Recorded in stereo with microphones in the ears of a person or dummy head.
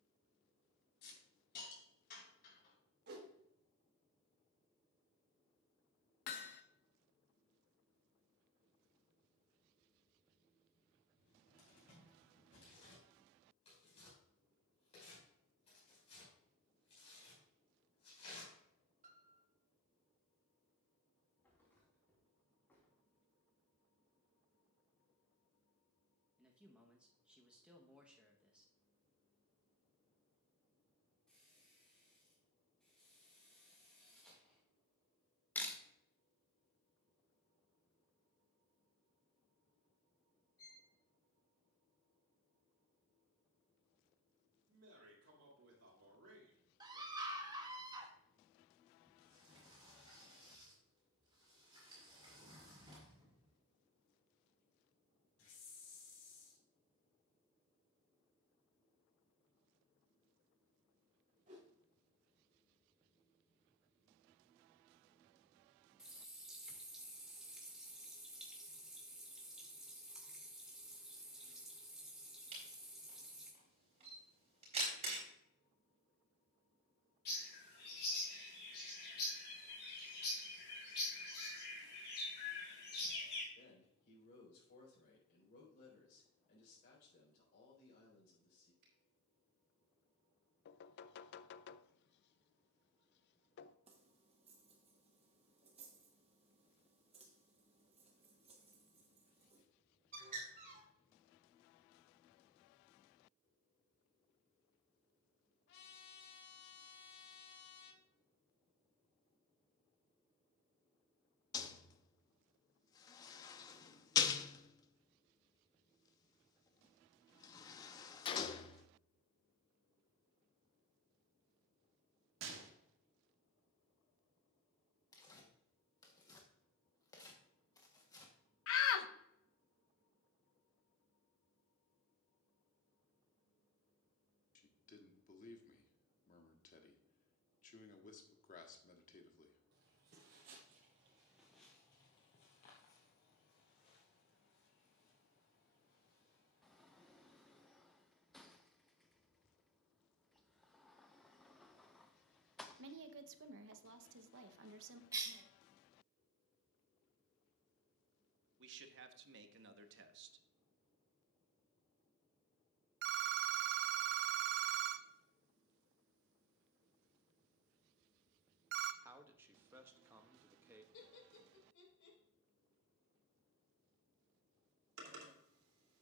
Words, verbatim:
In a few moments, she was still more sure of this. Mary, come up with a parade. Forthright and wrote letters and dispatched them to all the islands of the sea. Didn't believe me, murmured Teddy, chewing a wisp of grass meditatively. Many a good swimmer has lost his life under some... We should have to make another test. How did she first come to the cave?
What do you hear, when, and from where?
1.0 s a hiss: 60° left (ahead or behind), 5 m
3.1 s a whoosh: 50° right (ahead or behind), 1.6 m
6.3 s hammering: 50° left (ahead or behind), 0.7 m
11.2 s a cupboard door: 40° left (ahead or behind), 5.5 m
12.6 s tearing paper: 30° left (ahead or behind), 5.5 m
19.0 s a piano: 45° right (ahead or behind), 1.9 m
21.4 s a thud: 10° left (ahead or behind), 3.5 m
26.4 s a man speaking: 5° right (ahead or behind), 1.1 m
31.3 s a squeak: 5° left (ahead or behind), 3.5 m
35.5 s a camera shutter: 10° left (ahead or behind), 1.9 m
40.6 s a violin: 15° left (ahead or behind), 4 m
44.7 s a man speaking: 75° right (ahead or behind), 2.5 m
46.8 s a scream: 20° right (ahead or behind), 1.3 m
49.0 s a sliding door: 20° right (ahead or behind), 5 m
55.4 s a hiss: 65° left (ahead or behind), 5.5 m
61.5 s a whoosh: 40° right (ahead or behind), 2.5 m
66.0 s a running tap: 5° right (ahead or behind), 2.5 m
72.5 s a camera shutter: 35° right (ahead or behind), 3.5 m
77.2 s a bird: 50° left (ahead or behind), 5.5 m
83.5 s a man speaking: 50° left (ahead or behind), 4.5 m
88.8 s a finger snap: 55° right (ahead or behind), 3.5 m
90.7 s knocking: 55° left (ahead or behind), 0.5 m
93.9 s keys jangling: 30° right (ahead or behind), 1.1 m
100.1 s a bird: 40° right (ahead or behind), 2.5 m
105.7 s a trumpet: 65° left (ahead or behind), 2.5 m
111.5 s a rattle: 20° left (ahead or behind), 0.8 m
118.2 s a gunshot: 30° left (ahead or behind), 0.6 m
122.4 s a gunshot: 60° right (ahead or behind), 1.6 m
125.1 s tearing paper: 15° left (ahead or behind), 1.2 m
128.7 s a shout: 65° left (ahead or behind), 0.9 m
134.6 s a man speaking: 35° left (ahead or behind), 1.3 m
139.7 s footsteps: 55° right (ahead or behind), 1.9 m; by 147.6 s 60° left (ahead or behind), 5.5 m
146.6 s a sliding door: centre (ahead or behind), 0.7 m
152.8 s a woman speaking: 70° right (ahead or behind), 1.0 m
155.1 s a cough: 15° right (ahead or behind), 1.1 m
158.6 s a man speaking: 65° right (ahead or behind), 1.1 m
163.0 s a phone ringing: 60° right (ahead or behind), 0.5 m
169.0 s a man speaking: 10° right (ahead or behind), 0.7 m
170.9 s laughter: 65° left (ahead or behind), 4.5 m
175.0 s typing on a keyboard: 75° right (ahead or behind), 3 m